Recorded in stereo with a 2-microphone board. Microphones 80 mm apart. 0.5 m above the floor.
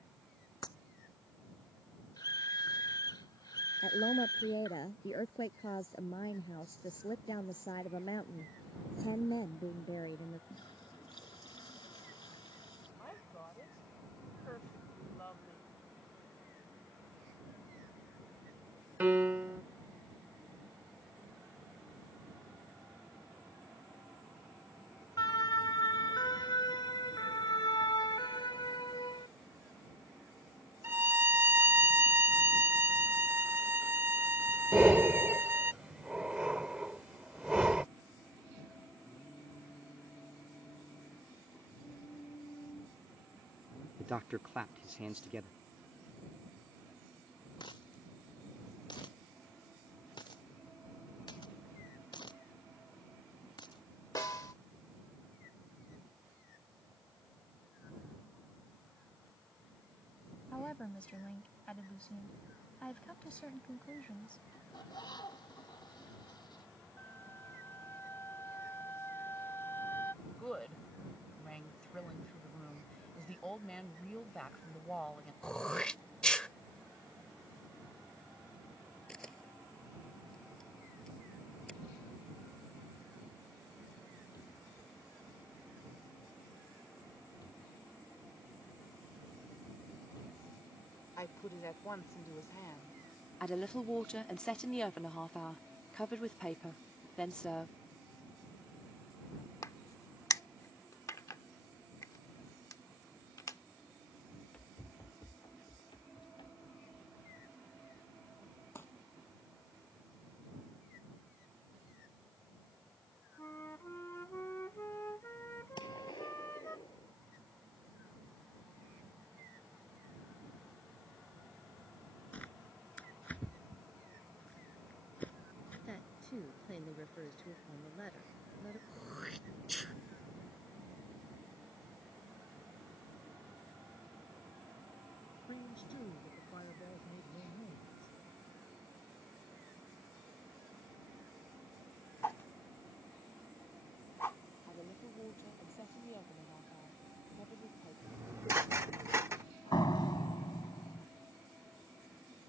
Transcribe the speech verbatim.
At Loma Prieta, the earthquake caused a mine house to slip down the side of a mountain, ten men being buried in the... I've got it. Perfectly lovely. The doctor clapped his hands together. However, Mister Link, added Lucien, I have come to certain conclusions. Good, rang thrilling through the room as the old man reeled back from the wall against... I put it at once into his hand. Add a little water and set in the oven a half hour, covered with paper, then serve. Too plainly refers to a formal letter, not a... Screams too that the fireballs made no noise. Add a little water and set in the oven a half hour, covered with paper.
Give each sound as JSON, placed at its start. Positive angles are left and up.
{"t": 0.6, "sound": "breaking glass", "side_deg": 65}
{"t": 2.2, "sound": "a scream", "side_deg": 55}
{"t": 3.8, "sound": "a woman speaking", "side_deg": 65}
{"t": 10.5, "sound": "a toilet flushing", "side_deg": 80}
{"t": 13.0, "sound": "a woman speaking", "side_deg": 25}
{"t": 19.0, "sound": "a piano", "side_deg": -25}
{"t": 25.2, "sound": "a siren", "side_deg": 60}
{"t": 30.8, "sound": "a violin", "side_deg": -30}
{"t": 34.7, "sound": "breathing", "side_deg": -15}
{"t": 39.0, "sound": "singing", "side_deg": 55}
{"t": 44.0, "sound": "a man speaking", "side_deg": -15}
{"t": 47.6, "sound": "a dropped coin", "side_deg": 70}
{"t": 54.1, "sound": "a snare drum", "side_deg": 50}
{"t": 60.5, "sound": "a woman speaking", "side_deg": 15}
{"t": 64.5, "sound": "a bird", "side_deg": 65}
{"t": 67.0, "sound": "a flute", "side_deg": 30}
{"t": 70.2, "sound": "a woman speaking", "side_deg": 10}
{"t": 75.4, "sound": "throat clearing", "side_deg": 10}
{"t": 79.1, "sound": "a camera shutter", "side_deg": 10}
{"t": 84.3, "sound": "a cupboard door", "side_deg": 55}
{"t": 91.2, "sound": "a woman speaking", "side_deg": 40}
{"t": 93.4, "sound": "a woman speaking", "side_deg": 10}
{"t": 99.6, "sound": "a crack", "side_deg": 45}
{"t": 104.3, "sound": "running footsteps", "side_deg": 10}
{"t": 108.8, "sound": "crumpling", "side_deg": 30}
{"t": 113.4, "sound": "a flute", "side_deg": 30}
{"t": 115.8, "sound": "a gunshot", "side_deg": 75}
{"t": 122.3, "sound": "tearing paper", "side_deg": 20}
{"t": 125.9, "sound": "a woman speaking", "side_deg": 10}
{"t": 128.9, "sound": "throat clearing", "side_deg": 0}
{"t": 135.5, "sound": "a man speaking", "side_deg": 80}
{"t": 142.2, "sound": "a whoosh", "side_deg": 30}
{"t": 144.7, "sound": "a woman speaking", "side_deg": 30}
{"t": 148.0, "sound": "dishes clattering", "side_deg": -35}
{"t": 149.7, "sound": "a door slam", "side_deg": 70}